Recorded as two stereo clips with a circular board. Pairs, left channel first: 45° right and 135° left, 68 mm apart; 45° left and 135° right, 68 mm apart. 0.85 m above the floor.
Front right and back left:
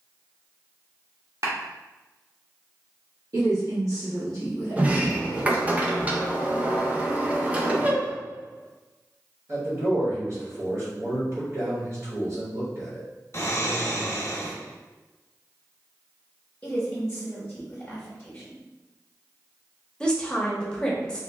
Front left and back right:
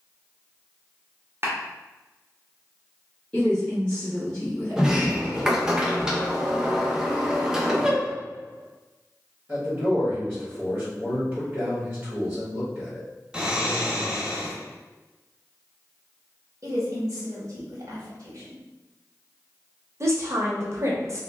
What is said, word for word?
It is incivility with everything. At the door he was to force, Warner put down his tools and looked at it. It is incivility with affectation. This time the prince,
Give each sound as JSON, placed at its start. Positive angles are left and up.
{"t": 1.4, "sound": "a clap", "azimuth_deg": 170, "distance_m": 0.9}
{"t": 3.3, "sound": "a woman speaking", "azimuth_deg": 125, "distance_m": 1.4}
{"t": 4.8, "sound": "a sliding door", "azimuth_deg": 160, "distance_m": 0.5}
{"t": 9.5, "sound": "a man speaking", "azimuth_deg": 155, "distance_m": 1.4}
{"t": 13.3, "sound": "snoring", "azimuth_deg": -60, "distance_m": 0.7}
{"t": 16.6, "sound": "a woman speaking", "azimuth_deg": -120, "distance_m": 0.9}
{"t": 20.0, "sound": "a woman speaking", "azimuth_deg": -120, "distance_m": 0.8}